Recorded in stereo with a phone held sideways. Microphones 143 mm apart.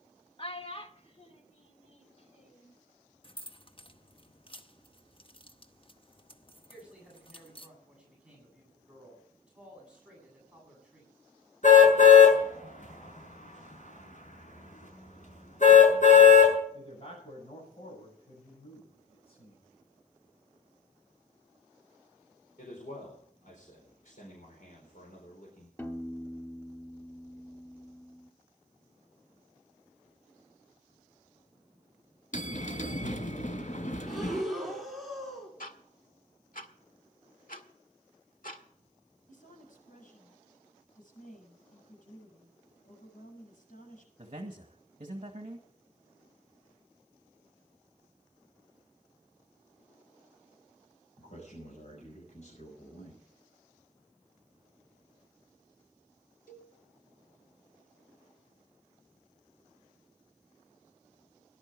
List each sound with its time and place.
0.4 s a child speaking: 40° left (ahead or behind), 1.1 m; by 2.8 s 50° left (ahead or behind), 5 m
3.2 s keys jangling: 40° left (ahead or behind), 0.8 m
6.7 s a man speaking: 10° right (ahead or behind), 8.5 m
11.6 s a car horn: 60° left (ahead or behind), 6 m
16.7 s a man speaking: 40° left (ahead or behind), 9.5 m
22.6 s a man speaking: 70° left (ahead or behind), 4.5 m
25.8 s a piano: 15° left (ahead or behind), 1.0 m
32.3 s a bell: 65° left (ahead or behind), 2 m
34.1 s breathing: centre (ahead or behind), 4 m
35.6 s ticking: 70° left (ahead or behind), 1.6 m
39.3 s a woman speaking: 65° left (ahead or behind), 7.5 m
44.2 s a man speaking: 45° right (ahead or behind), 1.9 m
51.2 s a man speaking: 55° left (ahead or behind), 6 m
56.5 s a cowbell: 70° left (ahead or behind), 6 m